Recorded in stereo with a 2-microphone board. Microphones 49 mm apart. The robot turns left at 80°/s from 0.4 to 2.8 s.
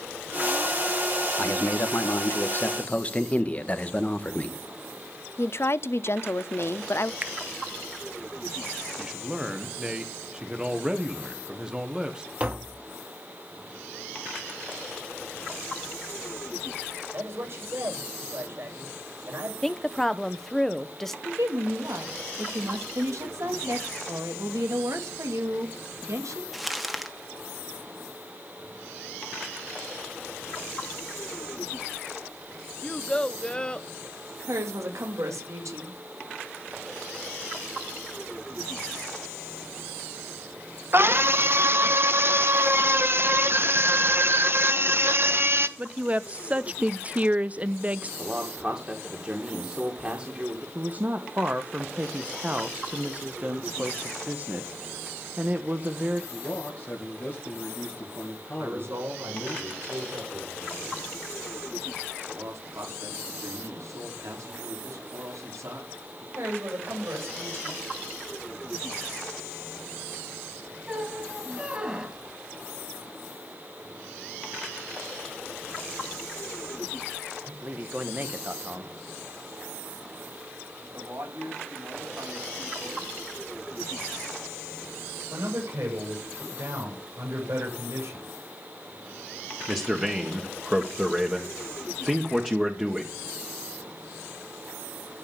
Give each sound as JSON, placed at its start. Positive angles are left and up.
{"t": 1.4, "sound": "a man speaking", "azimuth_deg": 145, "distance_m": 1.3}
{"t": 5.4, "sound": "a woman speaking", "side_deg": 55, "distance_m": 0.5}
{"t": 7.2, "sound": "a finger snap", "side_deg": -30, "distance_m": 1.1}
{"t": 9.0, "sound": "a man speaking", "side_deg": -15, "distance_m": 1.2}
{"t": 12.4, "sound": "tapping", "side_deg": -25, "distance_m": 2.0}
{"t": 17.1, "sound": "a man speaking", "side_deg": -60, "distance_m": 9.5}
{"t": 19.6, "sound": "a woman speaking", "side_deg": 5, "distance_m": 0.9}
{"t": 21.2, "sound": "a woman speaking", "side_deg": -80, "distance_m": 2.5}
{"t": 26.5, "sound": "crumpling", "side_deg": 0, "distance_m": 1.3}
{"t": 32.8, "sound": "a child speaking", "side_deg": 20, "distance_m": 0.7}
{"t": 34.5, "sound": "a woman speaking", "side_deg": -85, "distance_m": 3.5}
{"t": 40.9, "sound": "a scream", "side_deg": -50, "distance_m": 1.3}
{"t": 45.8, "sound": "a woman speaking", "side_deg": -25, "distance_m": 0.7}
{"t": 48.2, "sound": "a man speaking", "side_deg": -30, "distance_m": 2.5}
{"t": 50.8, "sound": "a woman speaking", "side_deg": -35, "distance_m": 1.1}
{"t": 56.3, "sound": "a man speaking", "side_deg": 35, "distance_m": 2.5}
{"t": 58.6, "sound": "a man speaking", "side_deg": -50, "distance_m": 8.0}
{"t": 62.3, "sound": "a man speaking", "side_deg": -85, "distance_m": 5.0}
{"t": 66.3, "sound": "a woman speaking", "side_deg": -55, "distance_m": 8.5}
{"t": 70.9, "sound": "a squeak", "side_deg": -15, "distance_m": 3.0}
{"t": 77.4, "sound": "a man speaking", "side_deg": -35, "distance_m": 1.5}
{"t": 80.8, "sound": "a man speaking", "side_deg": -80, "distance_m": 8.5}
{"t": 85.3, "sound": "a man speaking", "side_deg": -55, "distance_m": 8.5}
{"t": 89.7, "sound": "a man speaking", "side_deg": -20, "distance_m": 1.5}